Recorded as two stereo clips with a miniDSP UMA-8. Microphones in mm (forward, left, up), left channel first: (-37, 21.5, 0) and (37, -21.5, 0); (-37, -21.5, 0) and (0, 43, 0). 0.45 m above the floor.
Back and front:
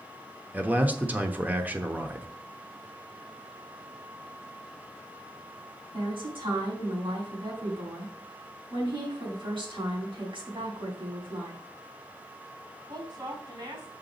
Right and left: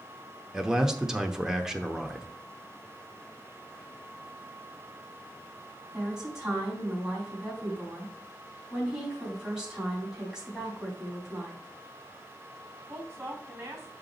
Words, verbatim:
At last the time for action arrived. There is a time in the life of every boy when he, for the first time, takes the backward view of life. Books often ask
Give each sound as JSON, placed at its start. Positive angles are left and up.
{"t": 0.5, "sound": "a man speaking", "azimuth_deg": -10, "distance_m": 0.8}
{"t": 5.9, "sound": "a woman speaking", "azimuth_deg": -25, "distance_m": 4.0}
{"t": 12.9, "sound": "a woman speaking", "azimuth_deg": -5, "distance_m": 4.0}